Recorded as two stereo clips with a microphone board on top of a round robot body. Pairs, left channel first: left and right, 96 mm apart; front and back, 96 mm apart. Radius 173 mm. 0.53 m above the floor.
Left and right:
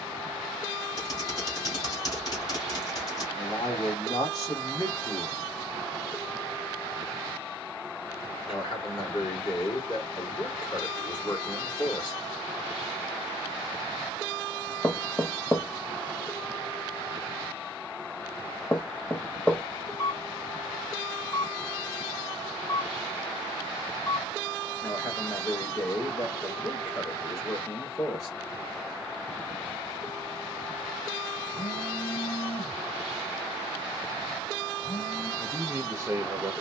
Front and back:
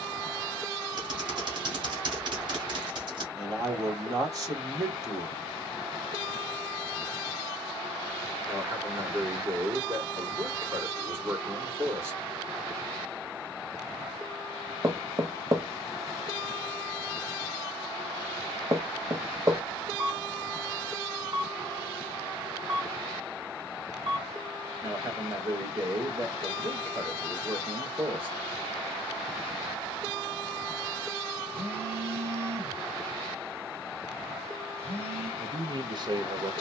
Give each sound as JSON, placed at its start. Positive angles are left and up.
{"t": 1.0, "sound": "typing on a keyboard", "azimuth_deg": 140, "distance_m": 1.8}
{"t": 3.4, "sound": "a man speaking", "azimuth_deg": 130, "distance_m": 2.5}
{"t": 8.5, "sound": "a man speaking", "azimuth_deg": 125, "distance_m": 3.0}
{"t": 14.8, "sound": "knocking", "azimuth_deg": 155, "distance_m": 0.9}
{"t": 20.0, "sound": "a camera shutter", "azimuth_deg": 130, "distance_m": 3.0}
{"t": 24.8, "sound": "a man speaking", "azimuth_deg": 140, "distance_m": 2.5}
{"t": 31.5, "sound": "a phone buzzing", "azimuth_deg": 120, "distance_m": 3.0}
{"t": 35.4, "sound": "a man speaking", "azimuth_deg": -155, "distance_m": 0.9}